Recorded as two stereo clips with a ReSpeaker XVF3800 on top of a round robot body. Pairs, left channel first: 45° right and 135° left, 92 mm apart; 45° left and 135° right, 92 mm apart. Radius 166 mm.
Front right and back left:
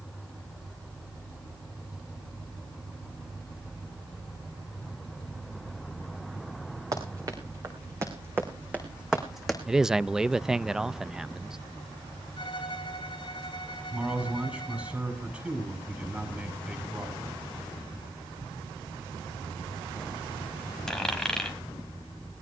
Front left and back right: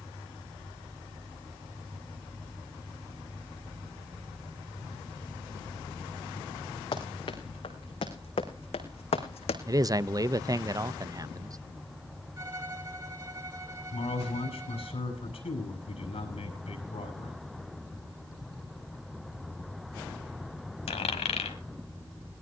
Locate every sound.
6.9 s running footsteps: 85° left, 5 m; by 9.6 s 40° left, 3 m
9.7 s a man speaking: 145° right, 0.7 m
12.4 s a violin: 85° right, 5.5 m
13.9 s a man speaking: 60° left, 6 m
20.9 s a dropped coin: 40° left, 0.9 m